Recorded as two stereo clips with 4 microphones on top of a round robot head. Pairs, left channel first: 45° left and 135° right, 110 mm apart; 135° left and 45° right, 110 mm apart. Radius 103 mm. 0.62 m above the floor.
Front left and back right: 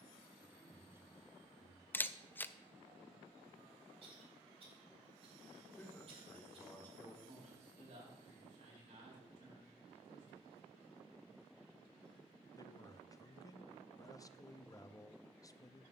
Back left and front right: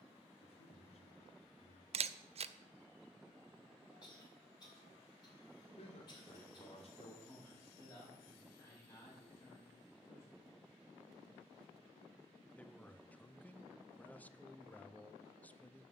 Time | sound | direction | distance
0.4 | a man speaking | 145° left | 1.7 m
1.9 | a camera shutter | 30° right | 0.5 m
4.0 | a cough | 170° right | 3.5 m
5.8 | a man speaking | 115° left | 1.5 m
7.2 | a man speaking | 155° right | 4.5 m
12.6 | a man speaking | 70° left | 0.6 m